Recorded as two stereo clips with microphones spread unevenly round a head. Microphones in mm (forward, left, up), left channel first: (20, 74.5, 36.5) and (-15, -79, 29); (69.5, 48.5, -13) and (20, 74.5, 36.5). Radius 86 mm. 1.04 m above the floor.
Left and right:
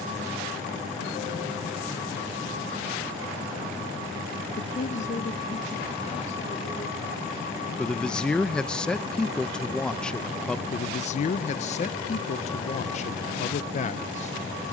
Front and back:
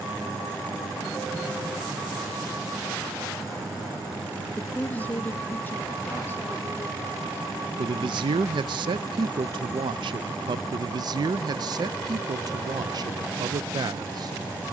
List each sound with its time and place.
4.6 s a woman speaking: 35° left, 0.6 m; by 7.6 s 25° left, 2.5 m
7.8 s a man speaking: 165° left, 0.6 m
10.7 s a man speaking: 110° left, 0.6 m